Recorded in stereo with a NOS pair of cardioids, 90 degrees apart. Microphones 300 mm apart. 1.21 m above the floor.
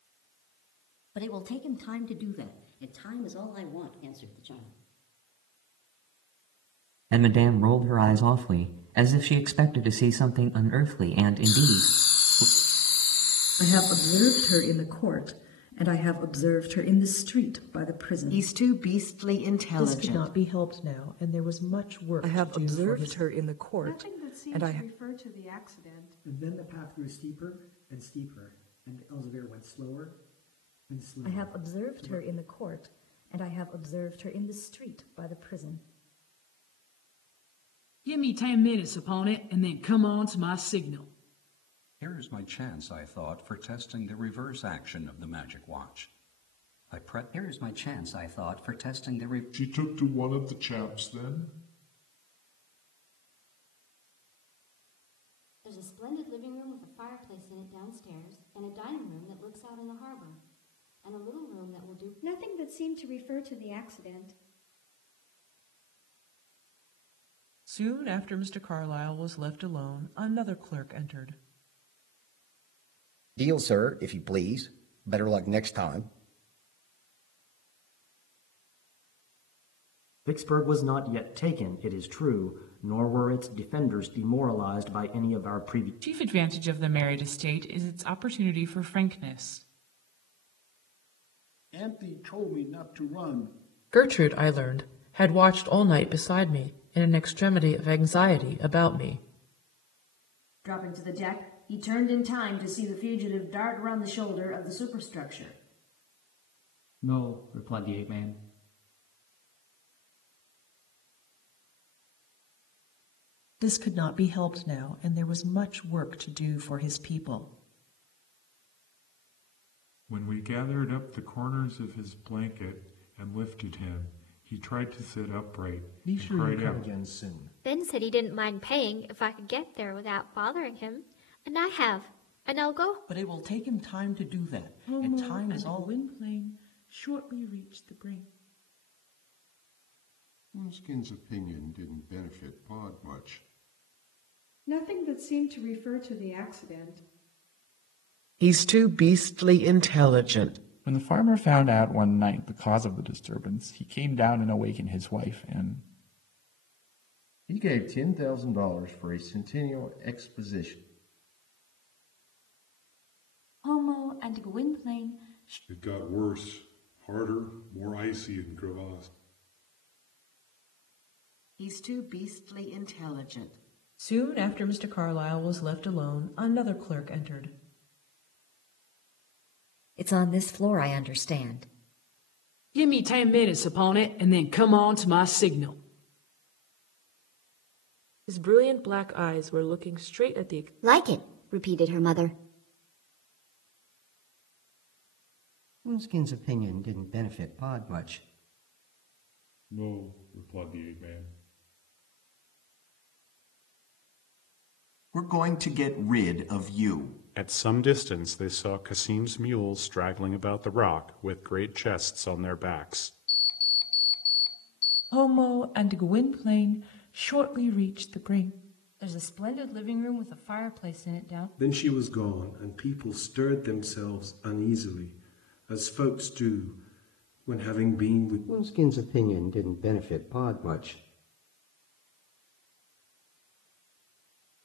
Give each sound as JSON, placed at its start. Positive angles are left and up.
{"t": 1.1, "sound": "a woman speaking", "azimuth_deg": 65, "distance_m": 1.5}
{"t": 7.1, "sound": "a man speaking", "azimuth_deg": -65, "distance_m": 0.8}
{"t": 11.4, "sound": "laughter", "azimuth_deg": 65, "distance_m": 2.5}
{"t": 13.6, "sound": "a woman speaking", "azimuth_deg": 65, "distance_m": 2.0}
{"t": 18.3, "sound": "a woman speaking", "azimuth_deg": 60, "distance_m": 1.5}
{"t": 19.8, "sound": "a woman speaking", "azimuth_deg": 55, "distance_m": 0.9}
{"t": 22.2, "sound": "a woman speaking", "azimuth_deg": -60, "distance_m": 0.5}
{"t": 23.8, "sound": "a woman speaking", "azimuth_deg": 70, "distance_m": 2.0}
{"t": 26.2, "sound": "a man speaking", "azimuth_deg": 65, "distance_m": 1.9}
{"t": 31.2, "sound": "a woman speaking", "azimuth_deg": 60, "distance_m": 1.0}
{"t": 38.1, "sound": "a woman speaking", "azimuth_deg": 55, "distance_m": 1.3}
{"t": 42.0, "sound": "a man speaking", "azimuth_deg": 65, "distance_m": 1.3}
{"t": 47.3, "sound": "a man speaking", "azimuth_deg": 65, "distance_m": 1.5}
{"t": 49.5, "sound": "a man speaking", "azimuth_deg": 70, "distance_m": 2.0}
{"t": 55.6, "sound": "a woman speaking", "azimuth_deg": 70, "distance_m": 4.0}
{"t": 62.2, "sound": "a woman speaking", "azimuth_deg": 65, "distance_m": 2.5}
{"t": 67.7, "sound": "a woman speaking", "azimuth_deg": -55, "distance_m": 0.7}
{"t": 73.4, "sound": "a man speaking", "azimuth_deg": -35, "distance_m": 0.5}
{"t": 80.3, "sound": "a man speaking", "azimuth_deg": 60, "distance_m": 1.5}
{"t": 86.0, "sound": "a woman speaking", "azimuth_deg": -65, "distance_m": 0.8}
{"t": 91.7, "sound": "a man speaking", "azimuth_deg": 70, "distance_m": 1.8}
{"t": 93.9, "sound": "a woman speaking", "azimuth_deg": 40, "distance_m": 0.6}
{"t": 100.7, "sound": "a woman speaking", "azimuth_deg": 70, "distance_m": 1.9}
{"t": 107.0, "sound": "a man speaking", "azimuth_deg": 65, "distance_m": 1.6}
{"t": 113.6, "sound": "a woman speaking", "azimuth_deg": 55, "distance_m": 1.1}
{"t": 120.1, "sound": "a man speaking", "azimuth_deg": 70, "distance_m": 1.9}
{"t": 126.0, "sound": "a man speaking", "azimuth_deg": 50, "distance_m": 1.0}
{"t": 127.7, "sound": "a woman speaking", "azimuth_deg": 40, "distance_m": 0.6}
{"t": 133.1, "sound": "a woman speaking", "azimuth_deg": 65, "distance_m": 1.4}
{"t": 134.9, "sound": "a woman speaking", "azimuth_deg": 60, "distance_m": 1.6}
{"t": 140.5, "sound": "a man speaking", "azimuth_deg": 65, "distance_m": 1.6}
{"t": 144.7, "sound": "a woman speaking", "azimuth_deg": 70, "distance_m": 3.0}
{"t": 148.4, "sound": "a woman speaking", "azimuth_deg": -45, "distance_m": 0.5}
{"t": 150.9, "sound": "a man speaking", "azimuth_deg": 25, "distance_m": 0.6}
{"t": 157.5, "sound": "a man speaking", "azimuth_deg": 55, "distance_m": 1.1}
{"t": 163.6, "sound": "a woman speaking", "azimuth_deg": 70, "distance_m": 1.9}
{"t": 165.7, "sound": "a man speaking", "azimuth_deg": 65, "distance_m": 2.5}
{"t": 171.6, "sound": "a woman speaking", "azimuth_deg": 65, "distance_m": 1.6}
{"t": 174.0, "sound": "a woman speaking", "azimuth_deg": 70, "distance_m": 1.4}
{"t": 180.0, "sound": "a woman speaking", "azimuth_deg": 35, "distance_m": 0.6}
{"t": 182.8, "sound": "a woman speaking", "azimuth_deg": 55, "distance_m": 0.7}
{"t": 188.3, "sound": "a woman speaking", "azimuth_deg": -70, "distance_m": 0.6}
{"t": 190.8, "sound": "a woman speaking", "azimuth_deg": -50, "distance_m": 0.5}
{"t": 195.8, "sound": "a man speaking", "azimuth_deg": -65, "distance_m": 0.8}
{"t": 199.7, "sound": "a man speaking", "azimuth_deg": 65, "distance_m": 2.5}
{"t": 205.1, "sound": "a man speaking", "azimuth_deg": 65, "distance_m": 1.5}
{"t": 207.4, "sound": "a man speaking", "azimuth_deg": 45, "distance_m": 0.5}
{"t": 213.3, "sound": "an alarm clock", "azimuth_deg": 60, "distance_m": 1.6}
{"t": 215.1, "sound": "a woman speaking", "azimuth_deg": 55, "distance_m": 0.9}
{"t": 219.0, "sound": "a woman speaking", "azimuth_deg": 65, "distance_m": 1.2}
{"t": 221.6, "sound": "a man speaking", "azimuth_deg": 65, "distance_m": 2.0}
{"t": 228.5, "sound": "a man speaking", "azimuth_deg": 70, "distance_m": 0.8}